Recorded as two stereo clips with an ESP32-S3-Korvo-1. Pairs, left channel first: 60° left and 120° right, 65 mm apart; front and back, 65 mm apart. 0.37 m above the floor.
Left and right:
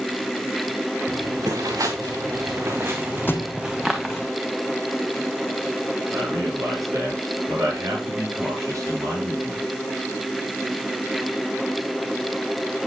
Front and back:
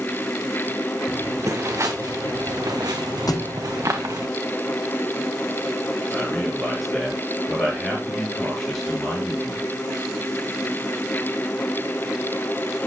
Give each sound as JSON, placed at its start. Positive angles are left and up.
{"t": 1.1, "sound": "footsteps", "azimuth_deg": -130, "distance_m": 2.0}
{"t": 3.3, "sound": "a thud", "azimuth_deg": 5, "distance_m": 1.0}
{"t": 6.1, "sound": "a man speaking", "azimuth_deg": -85, "distance_m": 5.0}